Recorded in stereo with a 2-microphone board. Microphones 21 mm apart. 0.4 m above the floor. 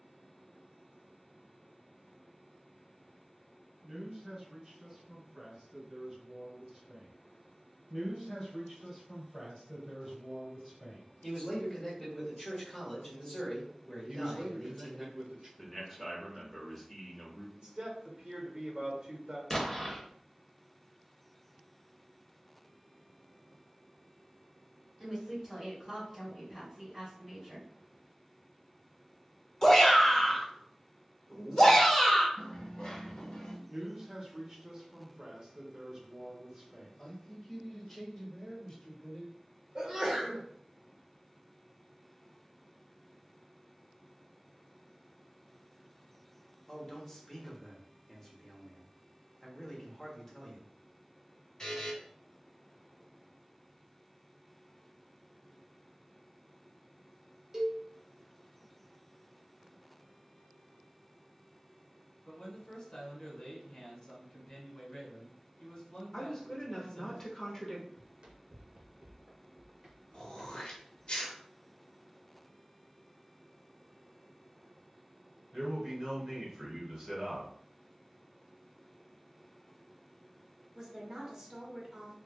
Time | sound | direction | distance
3.8 | a man speaking | 15° right (ahead or behind) | 1.7 m
7.9 | a man speaking | centre (ahead or behind) | 1.9 m
11.2 | a man speaking | 20° left (ahead or behind) | 1.7 m
14.1 | a man speaking | 25° right (ahead or behind) | 1.2 m
15.6 | a man speaking | 5° left (ahead or behind) | 1.3 m
17.6 | a man speaking | 35° right (ahead or behind) | 1.1 m
19.5 | an explosion | 15° left (ahead or behind) | 0.6 m
25.0 | a woman speaking | centre (ahead or behind) | 1.6 m
29.6 | a shout | 25° left (ahead or behind) | 0.8 m
32.4 | a dropped coin | 30° left (ahead or behind) | 0.9 m
33.7 | a man speaking | 25° right (ahead or behind) | 1.0 m
37.0 | a man speaking | 20° left (ahead or behind) | 1.4 m
39.8 | a sneeze | 30° right (ahead or behind) | 1.0 m
46.7 | a man speaking | 15° left (ahead or behind) | 0.8 m
51.6 | a buzzer | 40° left (ahead or behind) | 1.9 m
57.5 | a cowbell | 15° right (ahead or behind) | 0.8 m
62.3 | a man speaking | 40° left (ahead or behind) | 1.2 m
66.1 | a woman speaking | 20° left (ahead or behind) | 0.8 m
68.0 | running footsteps | 65° right (ahead or behind) | 0.9 m
70.1 | throat clearing | 45° left (ahead or behind) | 0.8 m
75.5 | a man speaking | 25° right (ahead or behind) | 1.4 m
80.8 | a woman speaking | 20° right (ahead or behind) | 1.0 m